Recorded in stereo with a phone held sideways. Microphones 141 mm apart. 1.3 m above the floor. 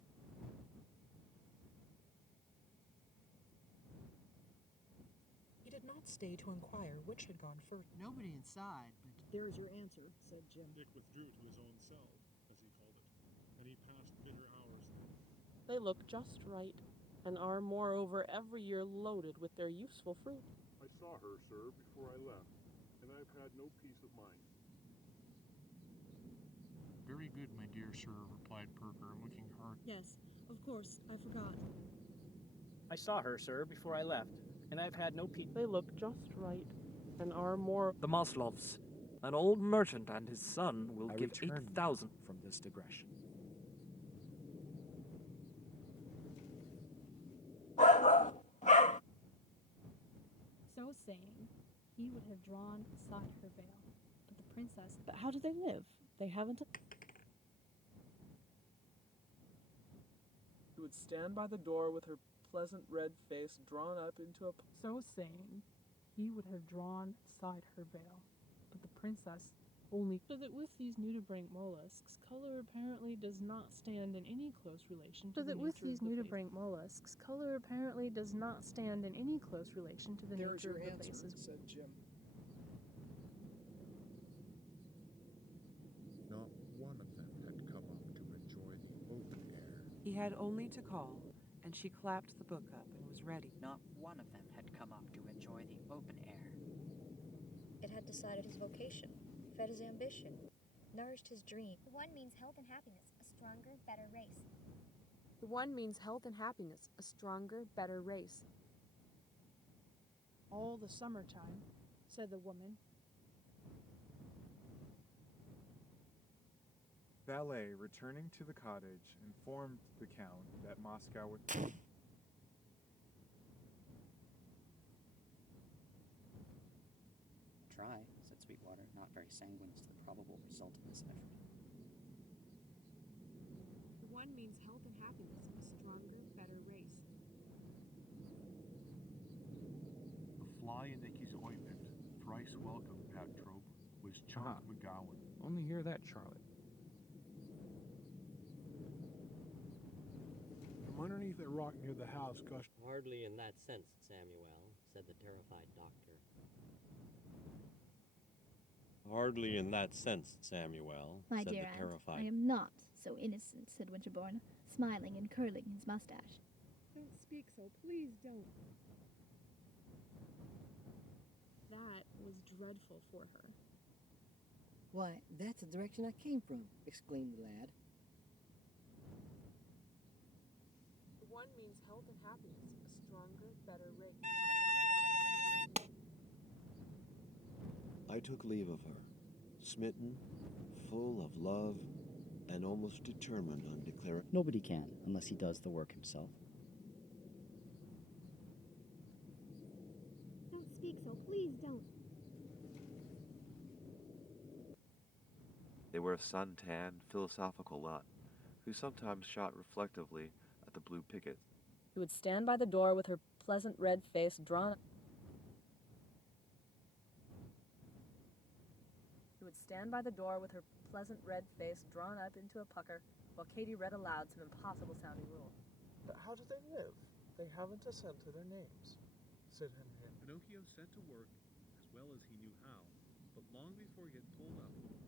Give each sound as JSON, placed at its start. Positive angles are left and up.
{"t": 5.7, "sound": "a woman speaking", "side_deg": 65}
{"t": 7.9, "sound": "a woman speaking", "side_deg": 0}
{"t": 9.3, "sound": "a woman speaking", "side_deg": 50}
{"t": 10.7, "sound": "a man speaking", "side_deg": -55}
{"t": 15.7, "sound": "a woman speaking", "side_deg": -35}
{"t": 20.8, "sound": "a man speaking", "side_deg": 25}
{"t": 27.1, "sound": "a man speaking", "side_deg": 5}
{"t": 29.9, "sound": "a woman speaking", "side_deg": 45}
{"t": 32.9, "sound": "a man speaking", "side_deg": 25}
{"t": 35.5, "sound": "a woman speaking", "side_deg": -15}
{"t": 38.0, "sound": "a man speaking", "side_deg": 15}
{"t": 41.1, "sound": "a man speaking", "side_deg": 15}
{"t": 47.8, "sound": "a shout", "side_deg": 60}
{"t": 50.7, "sound": "a woman speaking", "side_deg": 50}
{"t": 55.1, "sound": "a woman speaking", "side_deg": -45}
{"t": 56.7, "sound": "a dropped coin", "side_deg": 80}
{"t": 60.8, "sound": "a woman speaking", "side_deg": -40}
{"t": 64.7, "sound": "a woman speaking", "side_deg": 30}
{"t": 70.3, "sound": "a woman speaking", "side_deg": -45}
{"t": 75.4, "sound": "a woman speaking", "side_deg": -25}
{"t": 80.4, "sound": "a woman speaking", "side_deg": -80}
{"t": 86.3, "sound": "a man speaking", "side_deg": -30}
{"t": 90.0, "sound": "a woman speaking", "side_deg": -15}
{"t": 93.6, "sound": "a man speaking", "side_deg": -5}
{"t": 97.8, "sound": "a woman speaking", "side_deg": 70}
{"t": 101.9, "sound": "a woman speaking", "side_deg": 70}
{"t": 105.4, "sound": "a woman speaking", "side_deg": 30}
{"t": 110.5, "sound": "a woman speaking", "side_deg": -35}
{"t": 117.3, "sound": "a man speaking", "side_deg": 15}
{"t": 121.5, "sound": "a gunshot", "side_deg": -65}
{"t": 127.6, "sound": "a man speaking", "side_deg": -75}
{"t": 134.0, "sound": "a woman speaking", "side_deg": -60}
{"t": 140.4, "sound": "a man speaking", "side_deg": 15}
{"t": 144.3, "sound": "a man speaking", "side_deg": 25}
{"t": 150.9, "sound": "a man speaking", "side_deg": 15}
{"t": 152.8, "sound": "a man speaking", "side_deg": -80}
{"t": 159.1, "sound": "a man speaking", "side_deg": 65}
{"t": 161.3, "sound": "a woman speaking", "side_deg": -80}
{"t": 166.9, "sound": "a woman speaking", "side_deg": -65}
{"t": 171.7, "sound": "a woman speaking", "side_deg": 45}
{"t": 174.9, "sound": "a man speaking", "side_deg": -75}
{"t": 181.2, "sound": "a woman speaking", "side_deg": 35}
{"t": 184.2, "sound": "a violin", "side_deg": -70}
{"t": 185.8, "sound": "a clap", "side_deg": -50}
{"t": 188.1, "sound": "a man speaking", "side_deg": 55}
{"t": 194.3, "sound": "a man speaking", "side_deg": 65}
{"t": 200.5, "sound": "a woman speaking", "side_deg": 55}
{"t": 205.9, "sound": "a man speaking", "side_deg": 10}
{"t": 212.0, "sound": "a woman speaking", "side_deg": 40}
{"t": 219.4, "sound": "a woman speaking", "side_deg": 20}
{"t": 226.1, "sound": "a woman speaking", "side_deg": -30}
{"t": 230.2, "sound": "a man speaking", "side_deg": 10}